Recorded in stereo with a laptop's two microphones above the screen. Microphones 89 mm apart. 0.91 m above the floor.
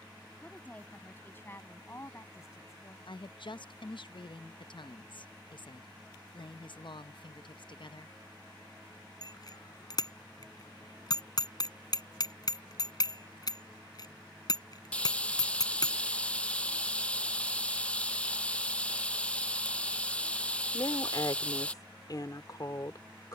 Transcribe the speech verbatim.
What a day for her to be traveling all that distance for. I have just finished reading The Times, he said, laying his long fingertips together. Now, Agnes, Anna called,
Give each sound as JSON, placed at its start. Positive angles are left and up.
{"t": 0.4, "sound": "a woman speaking", "side_deg": 20}
{"t": 3.1, "sound": "a woman speaking", "side_deg": 65}
{"t": 9.2, "sound": "a bicycle bell", "side_deg": 50}
{"t": 14.9, "sound": "frying", "side_deg": 15}
{"t": 20.7, "sound": "a woman speaking", "side_deg": 50}